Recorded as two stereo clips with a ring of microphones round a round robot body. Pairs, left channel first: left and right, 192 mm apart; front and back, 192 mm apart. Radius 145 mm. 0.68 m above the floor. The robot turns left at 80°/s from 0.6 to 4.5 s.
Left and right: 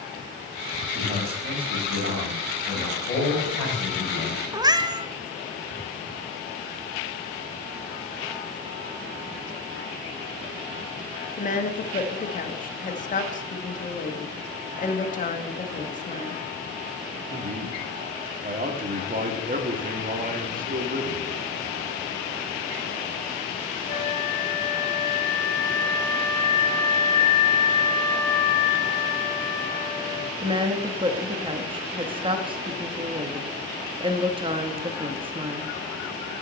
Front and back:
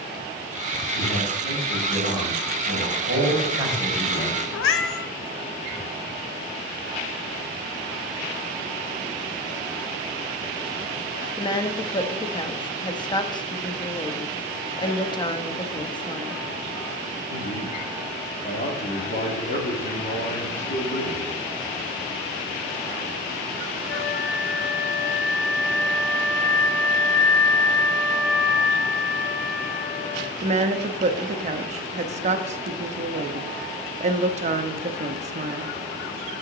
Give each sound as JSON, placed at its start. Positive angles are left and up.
{"t": 0.9, "sound": "a man speaking", "azimuth_deg": -30, "distance_m": 3.5}
{"t": 4.5, "sound": "a cat meowing", "azimuth_deg": -20, "distance_m": 0.6}
{"t": 11.4, "sound": "a woman speaking", "azimuth_deg": 60, "distance_m": 1.1}
{"t": 17.3, "sound": "a man speaking", "azimuth_deg": -50, "distance_m": 1.4}
{"t": 23.9, "sound": "a flute", "azimuth_deg": 25, "distance_m": 2.0}
{"t": 30.4, "sound": "a woman speaking", "azimuth_deg": -145, "distance_m": 0.7}